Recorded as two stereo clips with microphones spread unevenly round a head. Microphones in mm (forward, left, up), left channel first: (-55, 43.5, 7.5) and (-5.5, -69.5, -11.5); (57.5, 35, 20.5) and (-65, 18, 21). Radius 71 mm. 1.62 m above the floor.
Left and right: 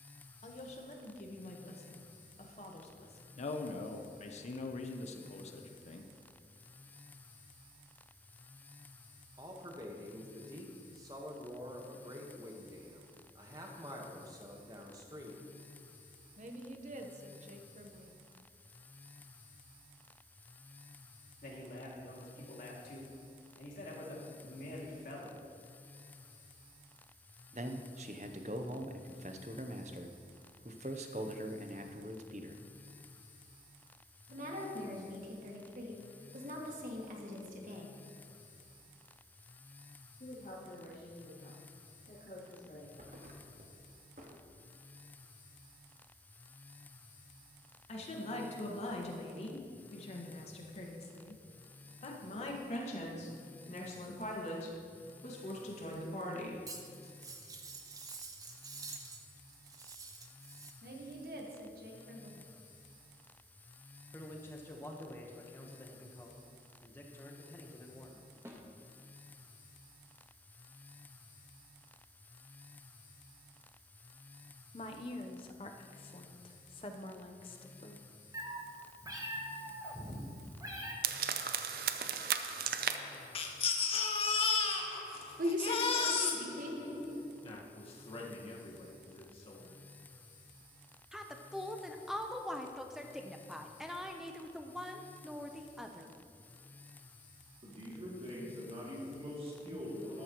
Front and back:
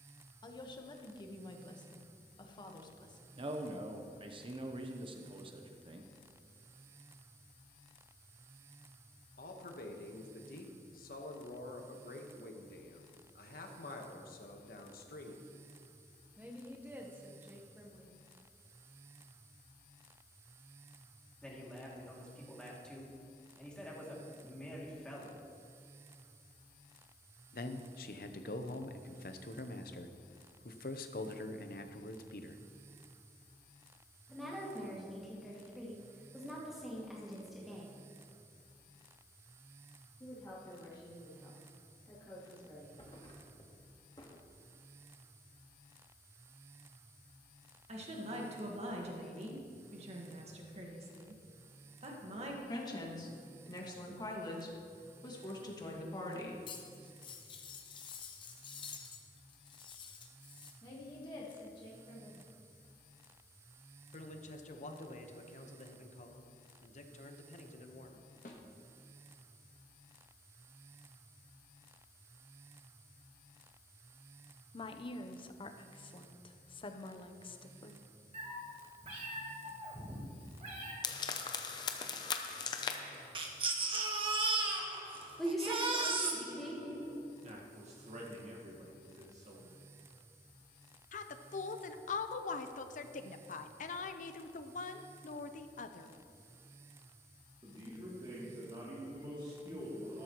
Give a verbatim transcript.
Alyosha, let me give you my blessing, a father's blessing. No, no, I see no reason to suppose such a thing. All-pervading is the deep, sullen roar of a great wave, a half mile or so downstream. Maybe you did, said Jake Crinkle. Then he laughed, and all his people laughed too, and he said I was a merry fellow. Then she had to go home and confess to her master, who first scolded her and afterwards beat her. The matter of marriage in eighteen thirty-three was not the same as it is today. He would help her where she needed help. Her coach was very good. I should like to oblige a lady, returned the master courteously, but my Cretchens, an excellent pilot, was forced to join the party. Maybe he did, said Jake Crinkle. Colonel Winchester walked away to a council that had been called, and Dick turned to Pennington and Warren. My ears are excellent, said Marlanx stiffly. Will you say something? Nah, was threatening everybody with his soul. How the fools and all the wise folks are dignified, and I am neither the one nor the other. These are things that not even the most skilled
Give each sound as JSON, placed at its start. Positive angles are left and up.
{"t": 0.4, "sound": "a woman speaking", "azimuth_deg": 65, "distance_m": 1.4}
{"t": 3.4, "sound": "a man speaking", "azimuth_deg": 140, "distance_m": 0.9}
{"t": 9.4, "sound": "a man speaking", "azimuth_deg": 0, "distance_m": 1.4}
{"t": 16.4, "sound": "a woman speaking", "azimuth_deg": -95, "distance_m": 1.2}
{"t": 21.4, "sound": "a man speaking", "azimuth_deg": 90, "distance_m": 2.5}
{"t": 27.5, "sound": "a man speaking", "azimuth_deg": -20, "distance_m": 0.8}
{"t": 34.3, "sound": "a woman speaking", "azimuth_deg": -85, "distance_m": 2.0}
{"t": 40.2, "sound": "a woman speaking", "azimuth_deg": 80, "distance_m": 3.0}
{"t": 43.0, "sound": "a thud", "azimuth_deg": -45, "distance_m": 1.3}
{"t": 47.9, "sound": "a woman speaking", "azimuth_deg": 150, "distance_m": 1.7}
{"t": 52.7, "sound": "a woman speaking", "azimuth_deg": 65, "distance_m": 2.0}
{"t": 56.7, "sound": "cutlery clinking", "azimuth_deg": -10, "distance_m": 0.8}
{"t": 60.8, "sound": "a woman speaking", "azimuth_deg": -55, "distance_m": 1.5}
{"t": 64.1, "sound": "a man speaking", "azimuth_deg": 35, "distance_m": 1.2}
{"t": 68.5, "sound": "a snare drum", "azimuth_deg": 10, "distance_m": 1.2}
{"t": 74.7, "sound": "a woman speaking", "azimuth_deg": 60, "distance_m": 0.9}
{"t": 78.3, "sound": "a cat meowing", "azimuth_deg": -130, "distance_m": 2.0}
{"t": 81.0, "sound": "frying", "azimuth_deg": -55, "distance_m": 0.6}
{"t": 83.3, "sound": "a baby crying", "azimuth_deg": 145, "distance_m": 1.5}
{"t": 85.4, "sound": "a woman speaking", "azimuth_deg": -80, "distance_m": 1.7}
{"t": 87.4, "sound": "a man speaking", "azimuth_deg": 155, "distance_m": 1.7}
{"t": 91.1, "sound": "a woman speaking", "azimuth_deg": 25, "distance_m": 0.8}
{"t": 97.6, "sound": "a man speaking", "azimuth_deg": -110, "distance_m": 3.0}